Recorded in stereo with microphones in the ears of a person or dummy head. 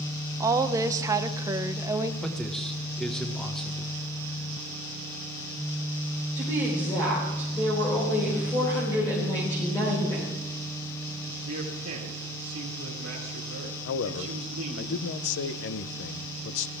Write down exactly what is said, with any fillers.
All this had occurred owing... But this is impossible. To be exact, there were only four hundred ninety-nine men. Your pen seemed to have matched your birth. However, I did not say anything, but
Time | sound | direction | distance
0.4 | a woman speaking | 15° right (ahead or behind) | 0.7 m
2.2 | a man speaking | 5° left (ahead or behind) | 1.6 m
6.3 | a woman speaking | 20° left (ahead or behind) | 4 m
11.4 | a man speaking | 85° right | 1.8 m
13.8 | a man speaking | 70° left (ahead or behind) | 0.7 m